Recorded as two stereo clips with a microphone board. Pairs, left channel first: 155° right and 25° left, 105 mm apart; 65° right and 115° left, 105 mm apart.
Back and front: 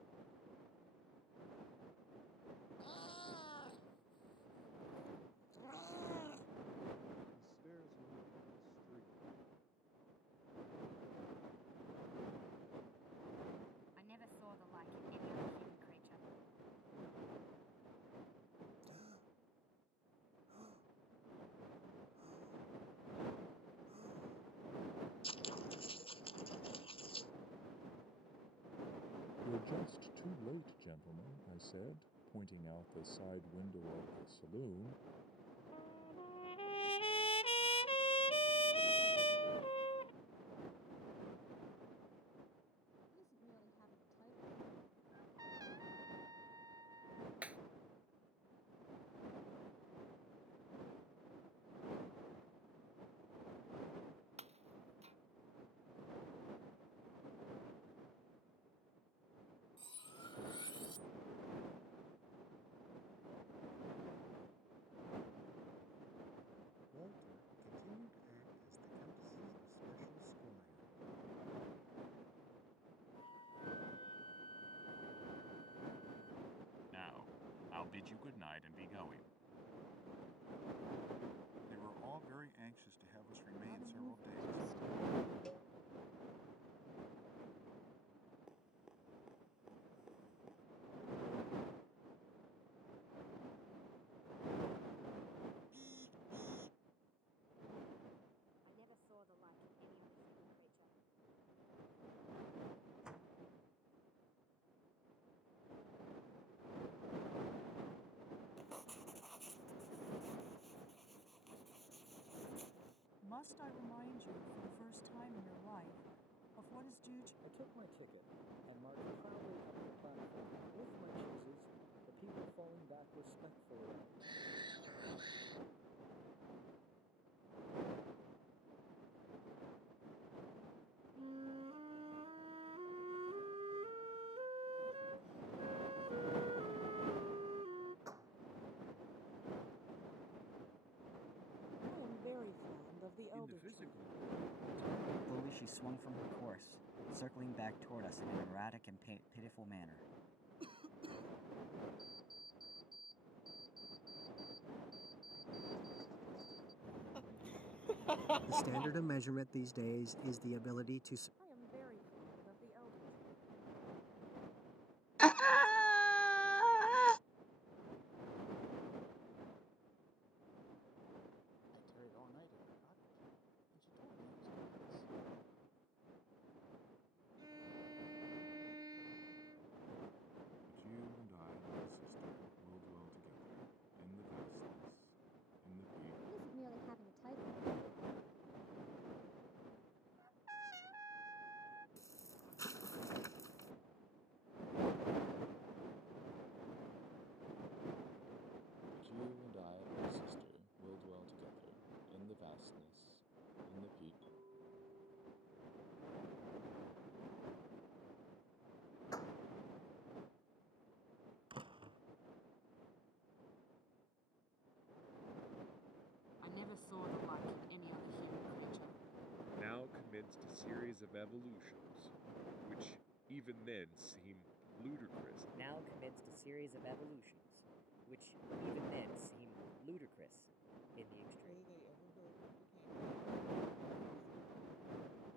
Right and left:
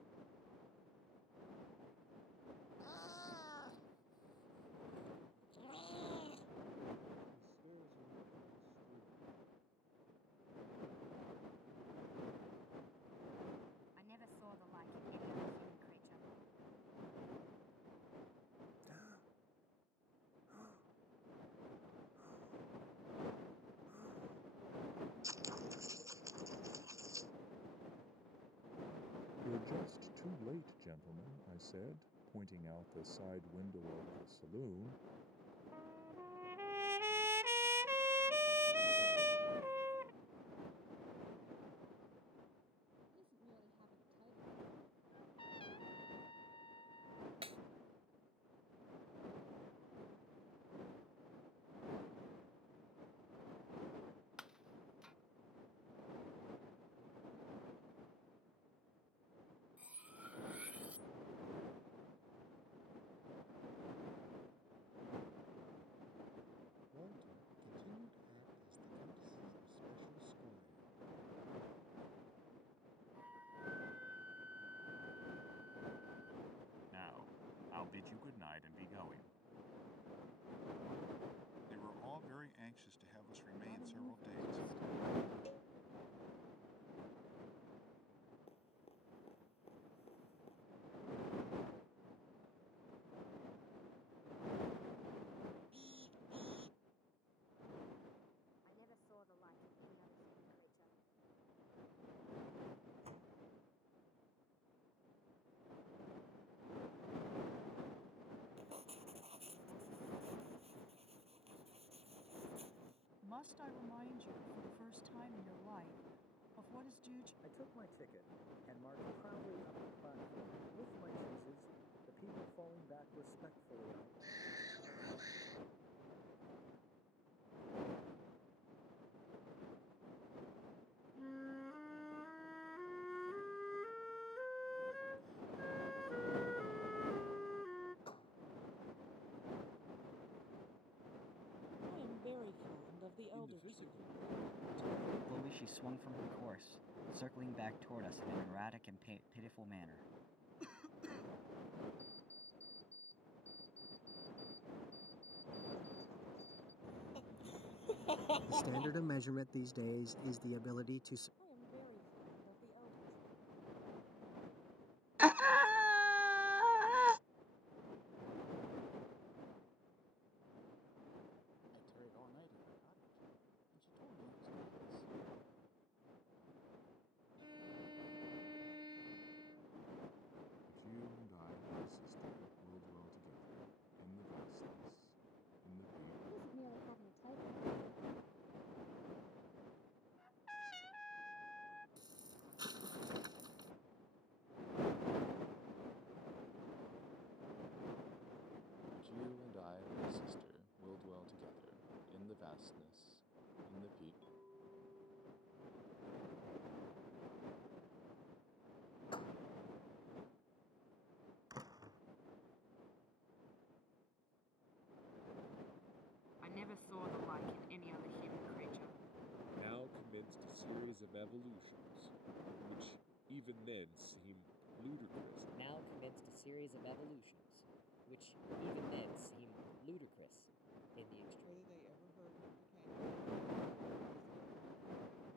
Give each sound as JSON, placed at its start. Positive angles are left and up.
{"t": 2.8, "sound": "a cat meowing", "azimuth_deg": -130}
{"t": 7.3, "sound": "a man speaking", "azimuth_deg": 110}
{"t": 14.0, "sound": "a woman speaking", "azimuth_deg": 75}
{"t": 18.8, "sound": "a gasp", "azimuth_deg": 45}
{"t": 25.2, "sound": "scissors", "azimuth_deg": 170}
{"t": 29.4, "sound": "a man speaking", "azimuth_deg": 165}
{"t": 35.7, "sound": "a trumpet", "azimuth_deg": 180}
{"t": 43.1, "sound": "a woman speaking", "azimuth_deg": 140}
{"t": 45.1, "sound": "a trumpet", "azimuth_deg": -35}
{"t": 47.4, "sound": "breaking glass", "azimuth_deg": 100}
{"t": 54.4, "sound": "breaking glass", "azimuth_deg": 30}
{"t": 59.8, "sound": "cutlery clinking", "azimuth_deg": -175}
{"t": 66.9, "sound": "a man speaking", "azimuth_deg": 80}
{"t": 73.2, "sound": "a flute", "azimuth_deg": -175}
{"t": 76.9, "sound": "a man speaking", "azimuth_deg": 100}
{"t": 81.7, "sound": "a man speaking", "azimuth_deg": 15}
{"t": 83.6, "sound": "a woman speaking", "azimuth_deg": -30}
{"t": 85.5, "sound": "a cowbell", "azimuth_deg": -75}
{"t": 88.5, "sound": "dripping", "azimuth_deg": -60}
{"t": 95.7, "sound": "a phone buzzing", "azimuth_deg": 90}
{"t": 98.7, "sound": "a woman speaking", "azimuth_deg": -15}
{"t": 103.0, "sound": "a door slam", "azimuth_deg": 105}
{"t": 108.6, "sound": "writing", "azimuth_deg": 115}
{"t": 113.2, "sound": "a woman speaking", "azimuth_deg": 170}
{"t": 117.4, "sound": "a man speaking", "azimuth_deg": -5}
{"t": 124.2, "sound": "a shout", "azimuth_deg": 60}
{"t": 131.2, "sound": "a flute", "azimuth_deg": 20}
{"t": 138.1, "sound": "a door slam", "azimuth_deg": -35}
{"t": 141.9, "sound": "a woman speaking", "azimuth_deg": 80}
{"t": 143.3, "sound": "a man speaking", "azimuth_deg": -50}
{"t": 145.3, "sound": "a man speaking", "azimuth_deg": 170}
{"t": 150.6, "sound": "a cough", "azimuth_deg": 35}
{"t": 152.0, "sound": "an alarm clock", "azimuth_deg": -65}
{"t": 156.8, "sound": "laughter", "azimuth_deg": -80}
{"t": 158.5, "sound": "a man speaking", "azimuth_deg": -105}
{"t": 161.4, "sound": "a woman speaking", "azimuth_deg": -55}
{"t": 165.2, "sound": "a scream", "azimuth_deg": 150}
{"t": 171.7, "sound": "a man speaking", "azimuth_deg": -110}
{"t": 177.4, "sound": "a violin", "azimuth_deg": 70}
{"t": 180.7, "sound": "a man speaking", "azimuth_deg": -35}
{"t": 186.3, "sound": "a woman speaking", "azimuth_deg": -70}
{"t": 190.2, "sound": "a trumpet", "azimuth_deg": 15}
{"t": 192.0, "sound": "an explosion", "azimuth_deg": 150}
{"t": 198.9, "sound": "a man speaking", "azimuth_deg": 30}
{"t": 204.2, "sound": "a clink", "azimuth_deg": 40}
{"t": 209.1, "sound": "a door slam", "azimuth_deg": -105}
{"t": 211.5, "sound": "a door slam", "azimuth_deg": 60}
{"t": 216.4, "sound": "a woman speaking", "azimuth_deg": -140}
{"t": 219.6, "sound": "a man speaking", "azimuth_deg": 100}
{"t": 225.6, "sound": "a man speaking", "azimuth_deg": -45}
{"t": 231.4, "sound": "a woman speaking", "azimuth_deg": -165}